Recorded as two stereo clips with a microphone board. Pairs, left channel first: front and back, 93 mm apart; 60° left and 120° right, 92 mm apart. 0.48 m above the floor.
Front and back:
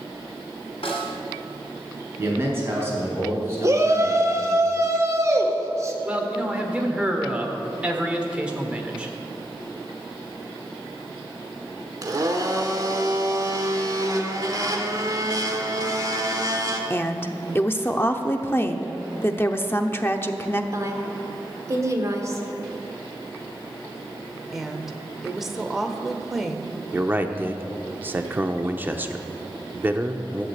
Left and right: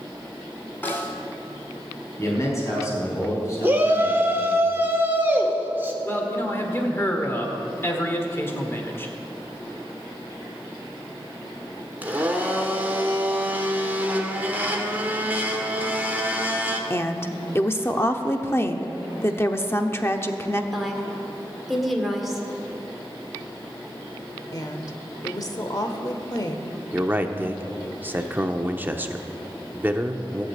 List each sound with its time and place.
0.8 s a snare drum: 10° right, 2.5 m
2.2 s a man speaking: 115° left, 4.5 m
3.6 s a shout: 170° right, 1.6 m
6.0 s a man speaking: 110° left, 1.7 m
12.0 s a blender: straight behind, 1.4 m
16.9 s a woman speaking: 35° left, 0.8 m
20.7 s a woman speaking: 150° left, 1.6 m
24.5 s a woman speaking: 95° left, 1.1 m
26.9 s a man speaking: 155° right, 0.8 m